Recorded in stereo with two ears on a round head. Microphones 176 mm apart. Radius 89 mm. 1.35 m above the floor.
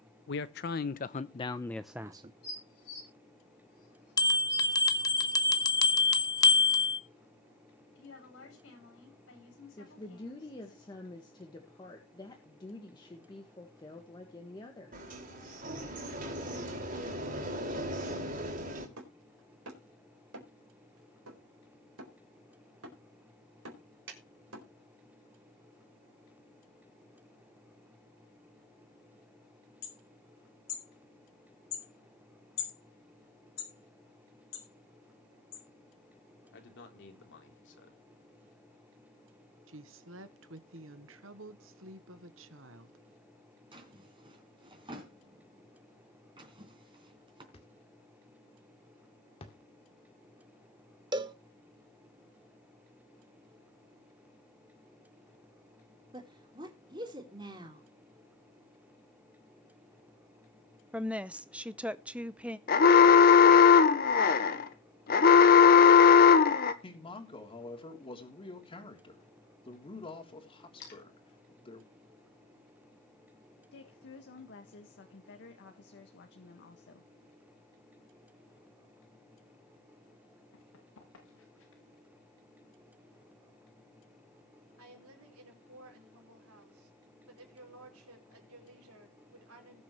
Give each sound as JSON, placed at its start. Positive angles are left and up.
{"t": 0.3, "sound": "a man speaking", "side_deg": 60, "distance_m": 0.9}
{"t": 2.4, "sound": "dishes clattering", "side_deg": 50, "distance_m": 9.5}
{"t": 4.2, "sound": "a bell", "side_deg": 20, "distance_m": 1.2}
{"t": 7.9, "sound": "a woman speaking", "side_deg": 65, "distance_m": 7.5}
{"t": 9.8, "sound": "a woman speaking", "side_deg": 20, "distance_m": 1.7}
{"t": 14.9, "sound": "a sliding door", "side_deg": -40, "distance_m": 3.5}
{"t": 19.0, "sound": "hammering", "side_deg": -80, "distance_m": 4.0}
{"t": 24.1, "sound": "a clap", "side_deg": -70, "distance_m": 4.0}
{"t": 29.8, "sound": "hammering", "side_deg": 80, "distance_m": 4.5}
{"t": 36.5, "sound": "a man speaking", "side_deg": 65, "distance_m": 3.5}
{"t": 39.7, "sound": "a woman speaking", "side_deg": -70, "distance_m": 1.2}
{"t": 43.7, "sound": "a drawer", "side_deg": -25, "distance_m": 3.5}
{"t": 47.5, "sound": "a thud", "side_deg": 30, "distance_m": 2.0}
{"t": 51.1, "sound": "a cowbell", "side_deg": -25, "distance_m": 1.1}
{"t": 56.1, "sound": "a woman speaking", "side_deg": -20, "distance_m": 3.0}
{"t": 60.9, "sound": "a woman speaking", "side_deg": -5, "distance_m": 0.6}
{"t": 62.7, "sound": "an alarm", "side_deg": 45, "distance_m": 1.2}
{"t": 66.8, "sound": "a man speaking", "side_deg": 30, "distance_m": 3.0}
{"t": 70.8, "sound": "a splash", "side_deg": 55, "distance_m": 5.5}
{"t": 73.7, "sound": "a woman speaking", "side_deg": 65, "distance_m": 1.6}
{"t": 80.5, "sound": "running footsteps", "side_deg": 80, "distance_m": 7.0}
{"t": 84.8, "sound": "a woman speaking", "side_deg": -85, "distance_m": 4.5}